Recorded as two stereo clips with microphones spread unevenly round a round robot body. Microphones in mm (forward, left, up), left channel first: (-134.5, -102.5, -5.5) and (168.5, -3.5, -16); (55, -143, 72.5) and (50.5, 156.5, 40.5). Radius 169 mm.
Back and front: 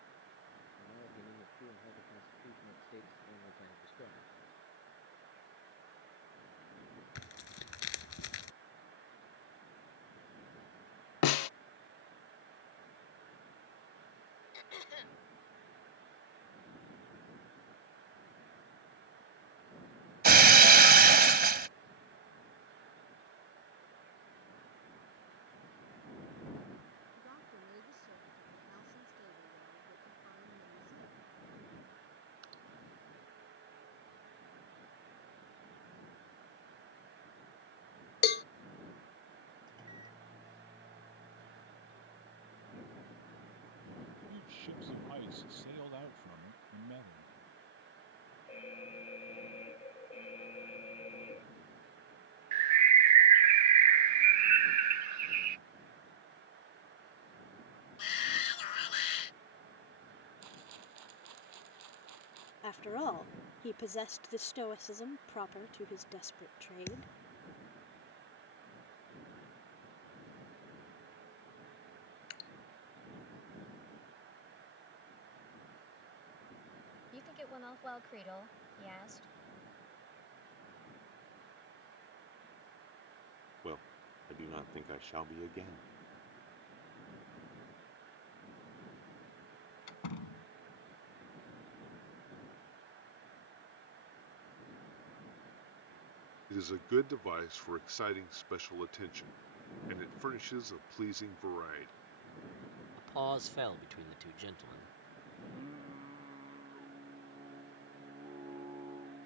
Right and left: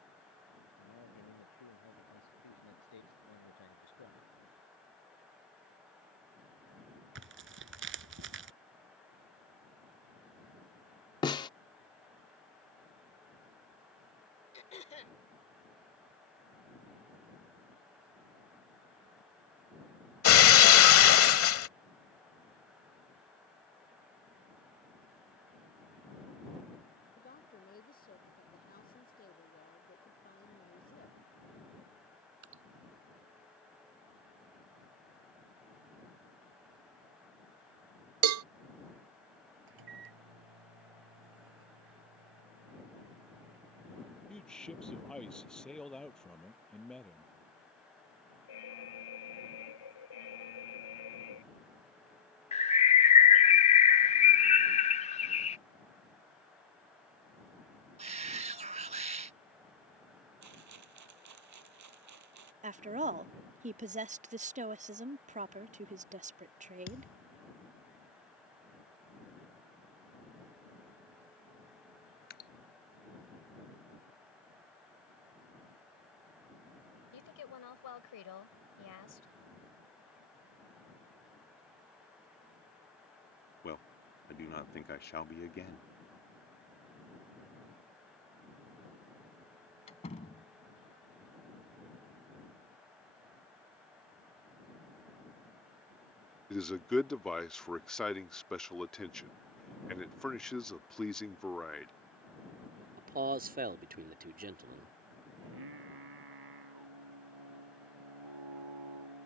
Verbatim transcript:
In my opinion, the true and healthy constitution of the state is the one which I have described. Ships of ice sailed out from it and met him. After all, he possessed the stoicism proper to his desperate trade. You could get one off Wild Creedle, he asked. Well, I do not think I shall be again. It is a good device for exciting special attention, and it furnishes a pleasing variety. A pause fell between the two gentlemen.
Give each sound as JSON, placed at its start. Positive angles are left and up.
{"t": 0.8, "sound": "a man speaking", "azimuth_deg": -100}
{"t": 7.2, "sound": "tearing paper", "azimuth_deg": 145}
{"t": 11.2, "sound": "a snare drum", "azimuth_deg": -170}
{"t": 14.5, "sound": "throat clearing", "azimuth_deg": -160}
{"t": 20.2, "sound": "breaking glass", "azimuth_deg": -45}
{"t": 27.2, "sound": "a woman speaking", "azimuth_deg": -30}
{"t": 32.4, "sound": "dripping", "azimuth_deg": 60}
{"t": 38.2, "sound": "a cowbell", "azimuth_deg": 135}
{"t": 39.7, "sound": "a microwave", "azimuth_deg": 95}
{"t": 44.3, "sound": "a man speaking", "azimuth_deg": 0}
{"t": 48.5, "sound": "an alarm", "azimuth_deg": -90}
{"t": 52.5, "sound": "a bird", "azimuth_deg": -15}
{"t": 58.0, "sound": "a shout", "azimuth_deg": 160}
{"t": 60.4, "sound": "a rattle", "azimuth_deg": 60}
{"t": 62.6, "sound": "a woman speaking", "azimuth_deg": 135}
{"t": 66.9, "sound": "a thud", "azimuth_deg": -80}
{"t": 72.3, "sound": "dripping", "azimuth_deg": -150}
{"t": 77.1, "sound": "a woman speaking", "azimuth_deg": -70}
{"t": 83.6, "sound": "a man speaking", "azimuth_deg": -40}
{"t": 89.9, "sound": "a door slam", "azimuth_deg": -160}
{"t": 96.5, "sound": "a man speaking", "azimuth_deg": 5}
{"t": 103.0, "sound": "a man speaking", "azimuth_deg": 40}
{"t": 105.4, "sound": "singing", "azimuth_deg": 95}